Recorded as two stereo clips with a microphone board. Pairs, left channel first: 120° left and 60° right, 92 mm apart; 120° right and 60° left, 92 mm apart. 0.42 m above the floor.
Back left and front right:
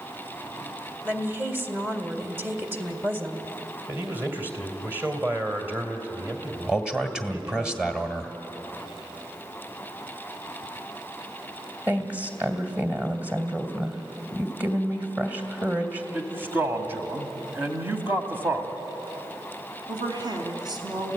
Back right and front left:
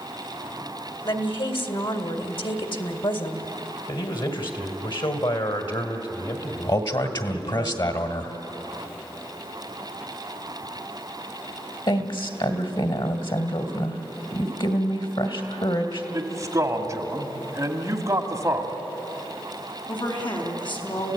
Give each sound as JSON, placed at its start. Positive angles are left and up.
{"t": 1.1, "sound": "a woman speaking", "azimuth_deg": -125, "distance_m": 1.8}
{"t": 3.9, "sound": "a man speaking", "azimuth_deg": -125, "distance_m": 2.5}
{"t": 6.7, "sound": "a man speaking", "azimuth_deg": -140, "distance_m": 1.8}
{"t": 11.9, "sound": "a woman speaking", "azimuth_deg": -130, "distance_m": 2.0}
{"t": 16.1, "sound": "a man speaking", "azimuth_deg": 5, "distance_m": 2.5}
{"t": 19.9, "sound": "a woman speaking", "azimuth_deg": -95, "distance_m": 4.0}